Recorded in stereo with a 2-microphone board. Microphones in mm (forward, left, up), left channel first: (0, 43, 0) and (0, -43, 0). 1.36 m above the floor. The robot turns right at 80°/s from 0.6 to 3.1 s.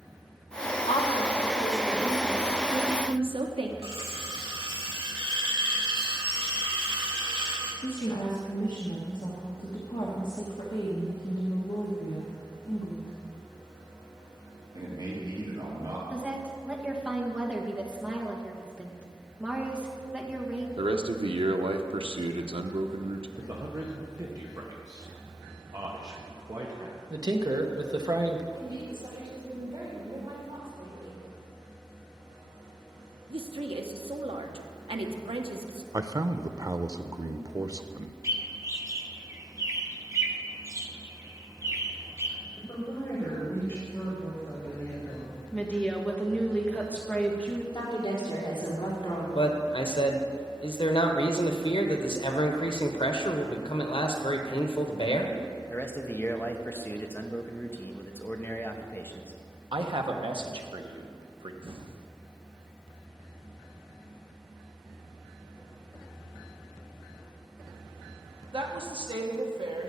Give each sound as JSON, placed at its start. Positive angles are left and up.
{"t": 0.9, "sound": "a woman speaking", "azimuth_deg": 80, "distance_m": 1.3}
{"t": 3.8, "sound": "cutlery clinking", "side_deg": -75, "distance_m": 2.5}
{"t": 7.8, "sound": "a woman speaking", "side_deg": 60, "distance_m": 1.4}
{"t": 14.7, "sound": "a man speaking", "side_deg": -50, "distance_m": 3.5}
{"t": 16.1, "sound": "a woman speaking", "side_deg": -15, "distance_m": 1.8}
{"t": 20.8, "sound": "a man speaking", "side_deg": -80, "distance_m": 0.9}
{"t": 23.4, "sound": "a man speaking", "side_deg": -40, "distance_m": 1.2}
{"t": 27.1, "sound": "a man speaking", "side_deg": -45, "distance_m": 1.1}
{"t": 28.5, "sound": "a woman speaking", "side_deg": -60, "distance_m": 4.0}
{"t": 33.3, "sound": "a woman speaking", "side_deg": -75, "distance_m": 1.0}
{"t": 35.9, "sound": "a man speaking", "side_deg": -40, "distance_m": 0.6}
{"t": 38.2, "sound": "a bird", "side_deg": -35, "distance_m": 1.1}
{"t": 42.6, "sound": "a woman speaking", "side_deg": 40, "distance_m": 4.0}
{"t": 45.5, "sound": "a woman speaking", "side_deg": 10, "distance_m": 1.8}
{"t": 47.7, "sound": "a woman speaking", "side_deg": 60, "distance_m": 4.5}
{"t": 49.4, "sound": "a man speaking", "side_deg": 70, "distance_m": 1.2}
{"t": 55.7, "sound": "a man speaking", "side_deg": 25, "distance_m": 1.1}
{"t": 59.7, "sound": "a man speaking", "side_deg": -60, "distance_m": 1.1}
{"t": 61.6, "sound": "an explosion", "side_deg": -65, "distance_m": 0.9}
{"t": 68.5, "sound": "a woman speaking", "side_deg": -65, "distance_m": 1.6}